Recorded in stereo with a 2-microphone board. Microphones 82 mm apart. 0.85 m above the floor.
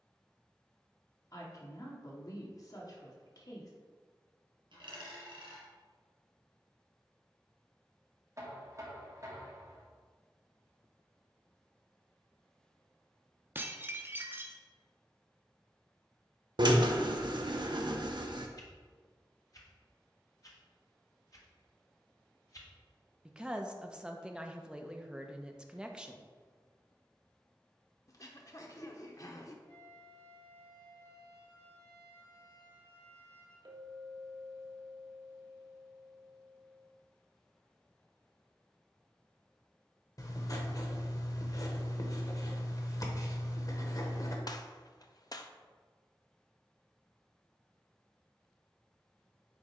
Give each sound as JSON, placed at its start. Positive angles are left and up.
{"t": 1.3, "sound": "a woman speaking", "side_deg": 45, "distance_m": 1.5}
{"t": 4.7, "sound": "a dropped coin", "side_deg": -75, "distance_m": 3.0}
{"t": 8.4, "sound": "knocking", "side_deg": -35, "distance_m": 1.7}
{"t": 13.6, "sound": "dishes clattering", "side_deg": -25, "distance_m": 0.6}
{"t": 16.6, "sound": "a drill", "side_deg": -65, "distance_m": 0.8}
{"t": 18.6, "sound": "a whoosh", "side_deg": 45, "distance_m": 1.1}
{"t": 23.2, "sound": "a woman speaking", "side_deg": -10, "distance_m": 0.7}
{"t": 28.1, "sound": "throat clearing", "side_deg": 45, "distance_m": 0.8}
{"t": 29.6, "sound": "a flute", "side_deg": 70, "distance_m": 2.5}
{"t": 33.6, "sound": "a clink", "side_deg": -75, "distance_m": 1.3}
{"t": 40.2, "sound": "writing", "side_deg": 45, "distance_m": 1.0}
{"t": 44.5, "sound": "a gunshot", "side_deg": 50, "distance_m": 0.5}